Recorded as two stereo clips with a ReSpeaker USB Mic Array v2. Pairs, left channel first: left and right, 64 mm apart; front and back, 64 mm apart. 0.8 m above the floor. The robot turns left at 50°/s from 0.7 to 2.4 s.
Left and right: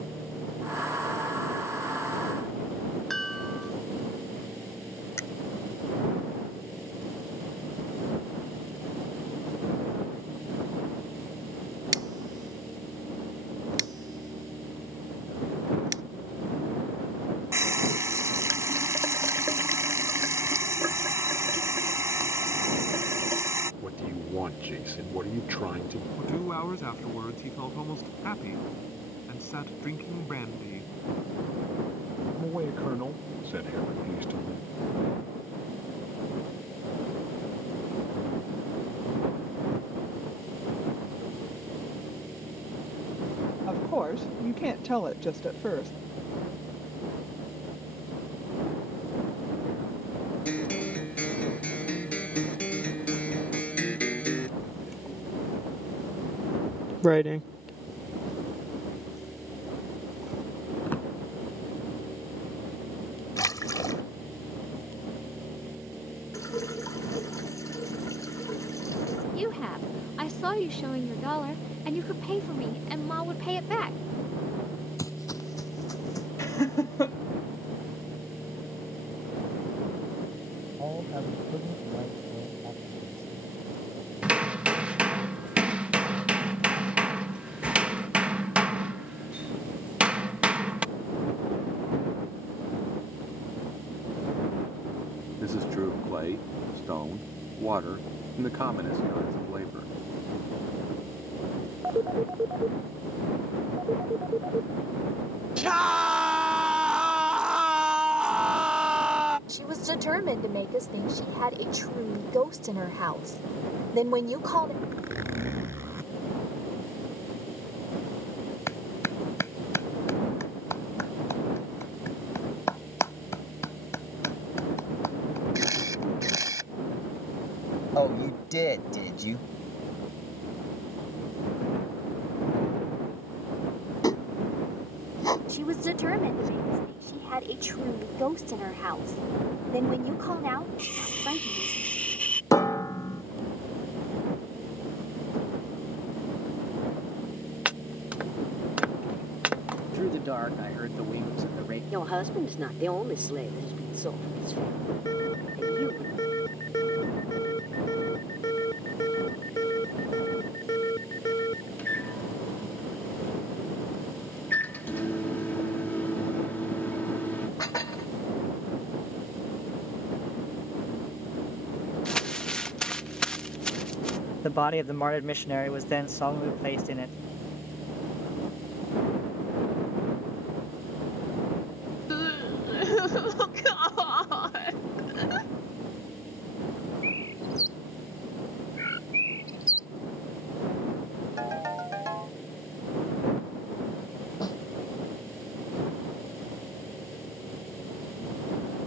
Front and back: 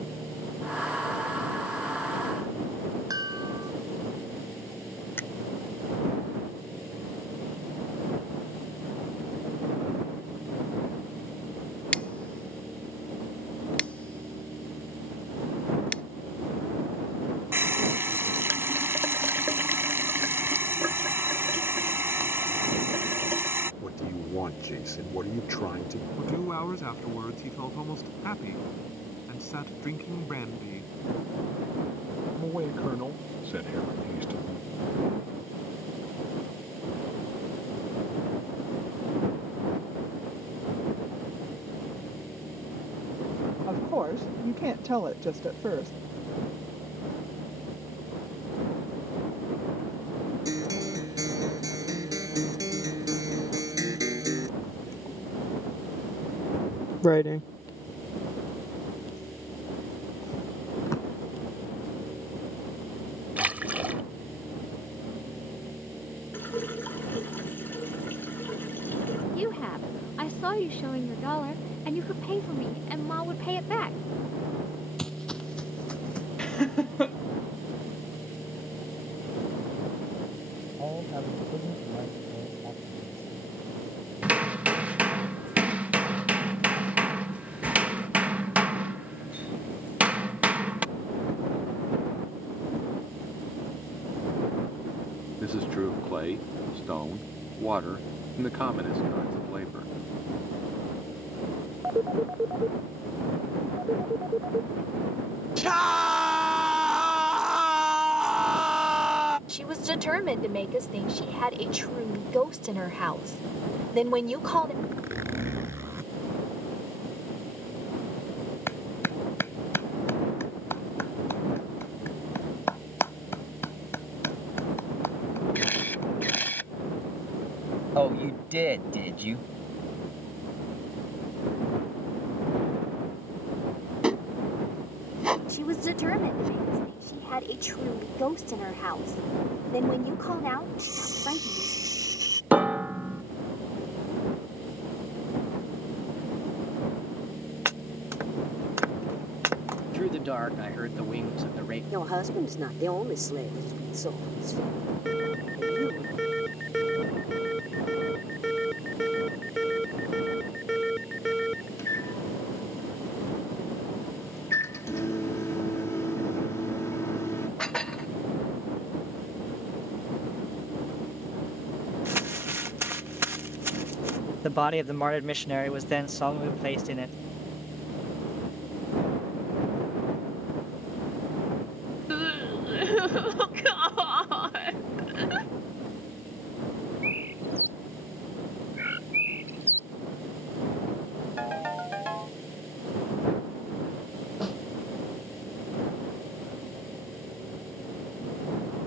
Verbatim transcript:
Jason, what are you trying to... For two hours afterwards, he felt almost happy and sat drinking brandy. "Come away, Colonel," said Harry hastily. Of course, you can't tell it just at first. Writing. You have. I saw you showing your dollar, and you could pay for me, and Ma would pay it back. All have a equivalent right to occupancy. This is true of clay, stone, water, and the commonest kinds of labor. She was determined to make us think she had a true ghost in her house. Then when you called it... Oh, you did, did you? She was determined to make us think she had a true ghost in her house. Then when you called out, she got frightened. Through the dark, I heard the wings of the raven. Your husband is not the only slave that has been sold from his family. And you... The body of the martyred missionary was then solemnly placed in it. Oh, God!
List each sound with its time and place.
3.1 s a chime: 175° left
5.2 s a finger snap: 50° left
11.9 s scissors: 75° right
17.5 s a running tap: 130° right
23.8 s a man speaking: 30° right
26.2 s a man speaking: 40° left
32.4 s a man speaking: 130° right
43.7 s a woman speaking: 170° left
50.5 s a guitar: 160° left
54.6 s writing: 5° right
60.9 s a drawer: 30° left
63.4 s a splash: 115° left
66.3 s dripping: 55° left
69.3 s a woman speaking: 20° left
75.0 s footsteps: 80° left; by 76.3 s 70° left
76.4 s laughter: 70° left
80.8 s a man speaking: 130° right
84.2 s hammering: 140° right
95.4 s a man speaking: 115° right
101.8 s a phone ringing: 130° right
105.6 s a scream: 125° right
109.5 s a woman speaking: 105° right
114.8 s a zipper: 135° right
118.7 s a clap: 45° left
125.5 s a camera shutter: 60° right
128.0 s a man speaking: 120° left
134.0 s a whoosh: 105° left
135.5 s a woman speaking: 45° right
140.8 s cutlery clinking: 160° left
142.5 s a piano: 115° left
147.7 s chopping: 150° right
149.9 s a man speaking: 105° right
151.9 s a woman speaking: 155° right
155.1 s an alarm: 90° left
161.8 s a microwave: 35° left
167.6 s dishes clattering: 75° left
172.1 s crumpling: 160° left
174.4 s a man speaking: 80° left
182.1 s crying: 115° left
187.0 s a bird: 125° left
191.4 s a ringtone: 120° right
194.4 s a snare drum: 90° left